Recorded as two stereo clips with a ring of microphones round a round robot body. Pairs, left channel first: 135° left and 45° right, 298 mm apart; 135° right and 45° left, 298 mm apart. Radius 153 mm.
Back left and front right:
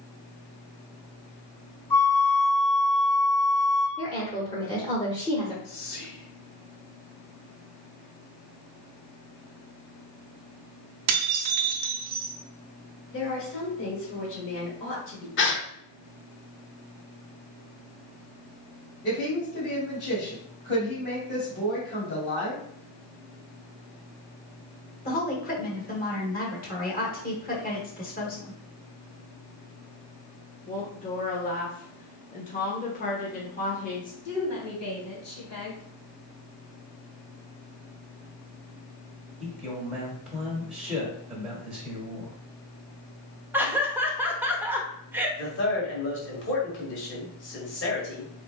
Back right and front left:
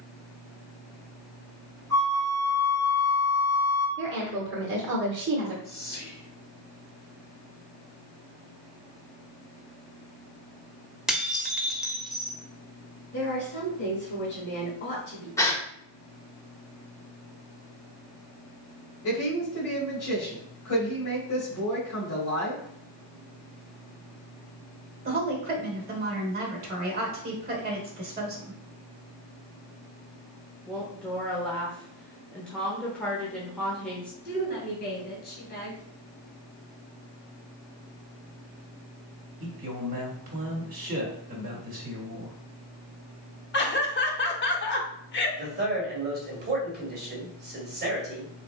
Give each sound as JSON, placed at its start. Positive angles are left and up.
{"t": 1.9, "sound": "a flute", "azimuth_deg": 145, "distance_m": 2.0}
{"t": 4.0, "sound": "a woman speaking", "azimuth_deg": 65, "distance_m": 1.0}
{"t": 5.6, "sound": "whispering", "azimuth_deg": 155, "distance_m": 2.5}
{"t": 11.1, "sound": "dishes clattering", "azimuth_deg": -45, "distance_m": 0.7}
{"t": 13.1, "sound": "a woman speaking", "azimuth_deg": 175, "distance_m": 1.5}
{"t": 15.4, "sound": "a gasp", "azimuth_deg": 150, "distance_m": 0.9}
{"t": 19.0, "sound": "a woman speaking", "azimuth_deg": -170, "distance_m": 1.9}
{"t": 25.1, "sound": "a woman speaking", "azimuth_deg": 90, "distance_m": 1.7}
{"t": 30.7, "sound": "a woman speaking", "azimuth_deg": 145, "distance_m": 1.0}
{"t": 34.2, "sound": "a woman speaking", "azimuth_deg": 170, "distance_m": 2.5}
{"t": 39.4, "sound": "a man speaking", "azimuth_deg": 40, "distance_m": 1.3}
{"t": 43.5, "sound": "laughter", "azimuth_deg": -125, "distance_m": 1.0}
{"t": 45.4, "sound": "a man speaking", "azimuth_deg": 95, "distance_m": 1.8}